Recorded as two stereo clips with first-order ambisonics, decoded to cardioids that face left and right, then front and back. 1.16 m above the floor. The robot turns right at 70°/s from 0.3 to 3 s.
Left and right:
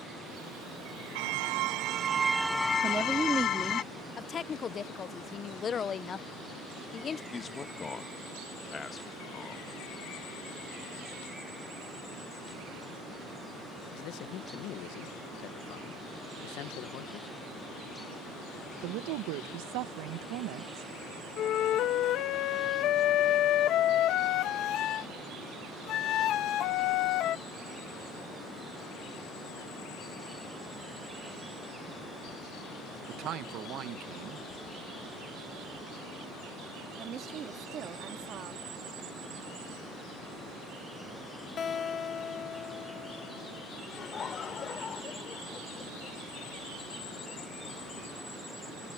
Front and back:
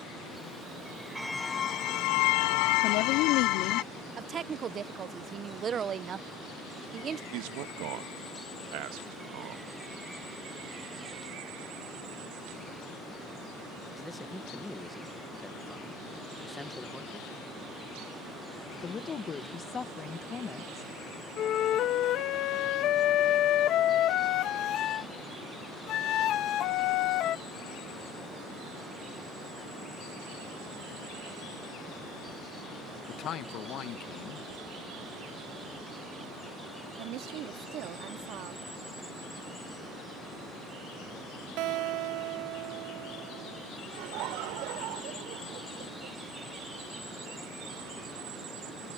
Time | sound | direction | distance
1.1 | a car horn | 95° right | ?
2.8 | a woman speaking | 25° right | ?
4.2 | a woman speaking | 135° left | ?
7.3 | a man speaking | 160° left | ?
13.9 | a man speaking | 85° left | ?
18.8 | a woman speaking | 70° right | ?
21.4 | a flute | 45° left | ?
33.1 | a man speaking | 45° right | ?
37.0 | a woman speaking | 145° right | ?
41.6 | a guitar | 155° left | ?
43.9 | laughter | 150° left | ?